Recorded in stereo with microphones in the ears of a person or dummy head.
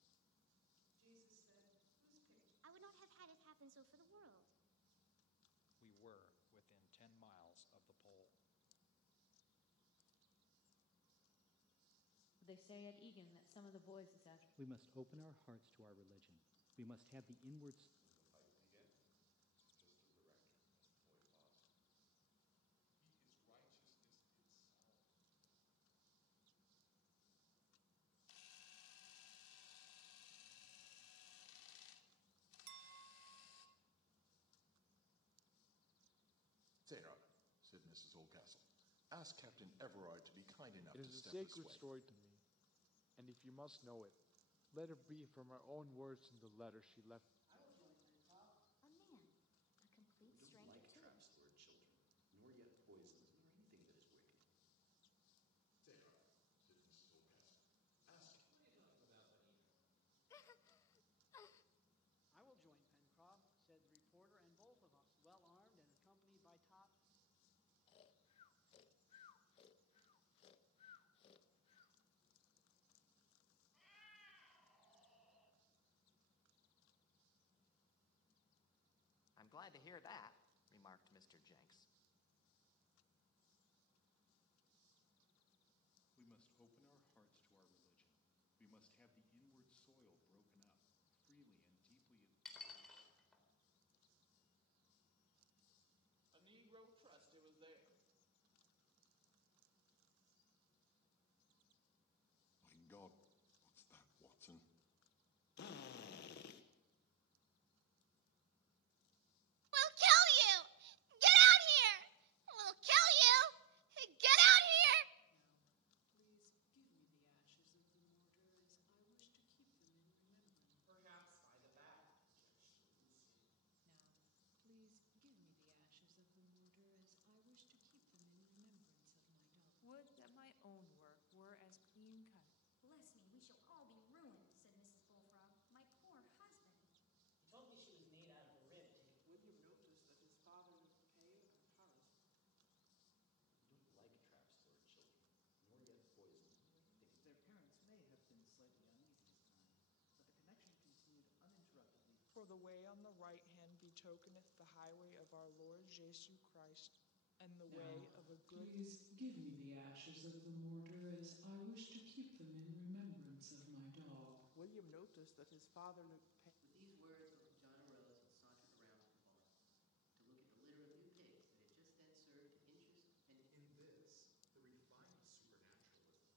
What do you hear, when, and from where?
1.0 s a woman speaking: 85° right, 9 m
2.6 s a woman speaking: 75° right (ahead or behind), 1.2 m
5.8 s a man speaking: 40° left (ahead or behind), 0.9 m
12.4 s a woman speaking: 30° left (ahead or behind), 1.5 m
14.6 s a man speaking: 10° right (ahead or behind), 0.5 m
18.0 s a man speaking: 20° right (ahead or behind), 7 m
23.0 s a man speaking: 50° left (ahead or behind), 7.5 m
28.3 s a camera shutter: 75° left (ahead or behind), 3.5 m
32.7 s a clink: 60° right (ahead or behind), 1.3 m
36.9 s a man speaking: 20° right (ahead or behind), 1.5 m
40.9 s a man speaking: 5° right (ahead or behind), 0.5 m
47.5 s a man speaking: 30° right (ahead or behind), 9 m
48.8 s a woman speaking: 20° left (ahead or behind), 2.5 m
50.2 s a man speaking: 60° right (ahead or behind), 4 m
55.8 s a man speaking: 70° left (ahead or behind), 6.5 m
58.5 s a man speaking: 60° right (ahead or behind), 6 m
60.3 s a gasp: 20° left (ahead or behind), 1.2 m
62.3 s a man speaking: 5° left (ahead or behind), 1.9 m
67.9 s snoring: 35° left (ahead or behind), 1.2 m
73.7 s a cat meowing: centre (ahead or behind), 7 m
79.4 s a man speaking: 25° left (ahead or behind), 1.5 m
86.2 s a man speaking: 10° left (ahead or behind), 2.5 m
92.5 s dishes clattering: 5° left (ahead or behind), 4 m
96.3 s a woman speaking: 25° right (ahead or behind), 3.5 m
102.6 s a man speaking: 15° left (ahead or behind), 2 m
105.6 s a drill: 60° left (ahead or behind), 1.9 m
109.7 s a shout: 60° right (ahead or behind), 0.5 m
115.3 s a woman speaking: 75° left (ahead or behind), 5 m
120.9 s a woman speaking: 45° right (ahead or behind), 8 m
123.8 s a woman speaking: 50° right (ahead or behind), 3 m
129.8 s a woman speaking: 55° left (ahead or behind), 1.6 m
132.8 s a woman speaking: 80° left, 3 m
137.4 s a man speaking: 15° right (ahead or behind), 9.5 m
139.2 s a woman speaking: 50° right (ahead or behind), 4 m
143.5 s a man speaking: 30° left (ahead or behind), 6 m
147.2 s a man speaking: 65° left (ahead or behind), 3 m
152.3 s a woman speaking: 60° left (ahead or behind), 1.3 m
157.7 s a woman speaking: 60° right (ahead or behind), 4.5 m
164.6 s a woman speaking: 65° left (ahead or behind), 1.0 m
166.6 s a man speaking: 90° right, 4.5 m
173.5 s a man speaking: 85° right, 6.5 m